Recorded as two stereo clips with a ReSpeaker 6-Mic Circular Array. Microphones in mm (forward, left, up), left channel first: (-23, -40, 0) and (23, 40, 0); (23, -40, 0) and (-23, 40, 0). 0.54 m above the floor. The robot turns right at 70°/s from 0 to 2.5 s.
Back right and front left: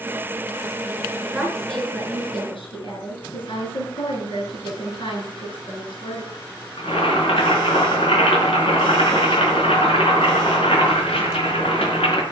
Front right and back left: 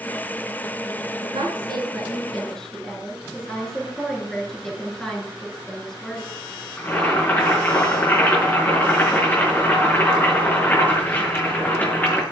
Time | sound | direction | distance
1.2 | a woman speaking | 130° left | 6 m
6.8 | boiling | 130° right | 5 m